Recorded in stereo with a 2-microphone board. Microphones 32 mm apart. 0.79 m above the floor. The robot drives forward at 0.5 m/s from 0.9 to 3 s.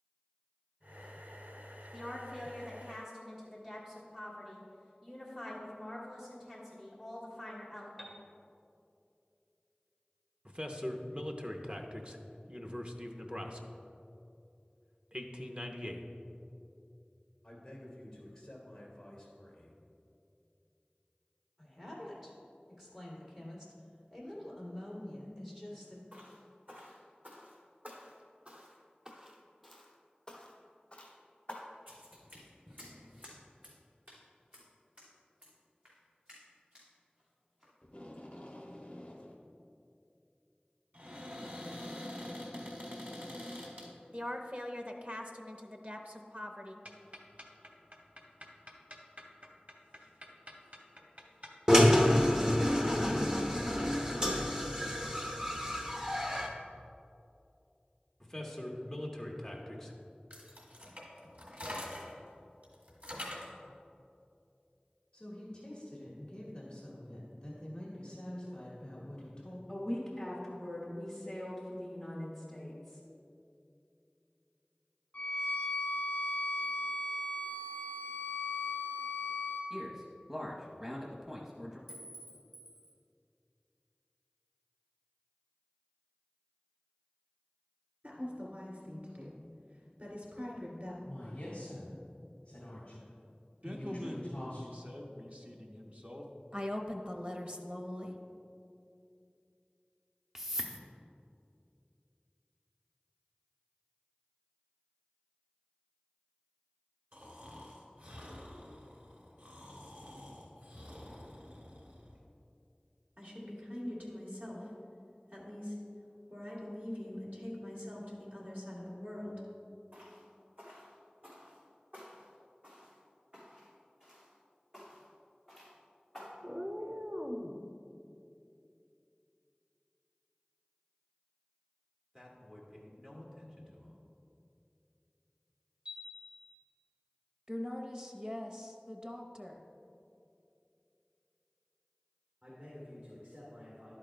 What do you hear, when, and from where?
1.9 s a woman speaking: 10° right (ahead or behind), 1.0 m; by 7.9 s 5° right (ahead or behind), 1.5 m
8.0 s a piano: 10° left (ahead or behind), 1.0 m
10.4 s a man speaking: 35° right (ahead or behind), 0.6 m
17.4 s a man speaking: 25° left (ahead or behind), 3 m
21.6 s a woman speaking: 5° right (ahead or behind), 2.5 m
26.1 s footsteps: 70° right (ahead or behind), 2.5 m; by 31.6 s 45° left (ahead or behind), 1.9 m
31.9 s footsteps: 70° right (ahead or behind), 2 m; by 37.7 s 25° right (ahead or behind), 4.5 m
37.8 s tape being pulled: 40° left (ahead or behind), 1.0 m
40.9 s a cupboard door: 60° right (ahead or behind), 1.5 m
44.1 s a woman speaking: 45° right (ahead or behind), 0.7 m
46.9 s ticking: 50° right (ahead or behind), 0.9 m
51.7 s a drill: 20° right (ahead or behind), 0.9 m
58.2 s a man speaking: 10° left (ahead or behind), 1.1 m
60.3 s keys jangling: 65° right (ahead or behind), 1.8 m
65.1 s a woman speaking: 35° left (ahead or behind), 1.6 m
69.7 s a woman speaking: centre (ahead or behind), 1.2 m
75.1 s a violin: 50° left (ahead or behind), 1.6 m
79.7 s a man speaking: 25° right (ahead or behind), 0.8 m
81.9 s a clink: 85° right, 1.8 m
88.0 s a woman speaking: 60° right (ahead or behind), 2.5 m
91.0 s a woman speaking: 40° left (ahead or behind), 2.5 m
93.6 s a man speaking: 40° right (ahead or behind), 0.9 m
96.5 s a woman speaking: 40° right (ahead or behind), 0.7 m
100.3 s a whoosh: 10° right (ahead or behind), 0.6 m
107.1 s snoring: 80° right, 3 m
113.2 s a woman speaking: 55° right (ahead or behind), 2 m
119.9 s footsteps: 75° right (ahead or behind), 3 m; by 126.3 s 5° right (ahead or behind), 4 m
126.4 s a cat meowing: 60° right (ahead or behind), 0.6 m
132.1 s a man speaking: 15° right (ahead or behind), 1.7 m
135.8 s a chime: 25° right (ahead or behind), 2.5 m
137.5 s a woman speaking: 25° right (ahead or behind), 0.7 m
142.4 s a man speaking: 70° right (ahead or behind), 2 m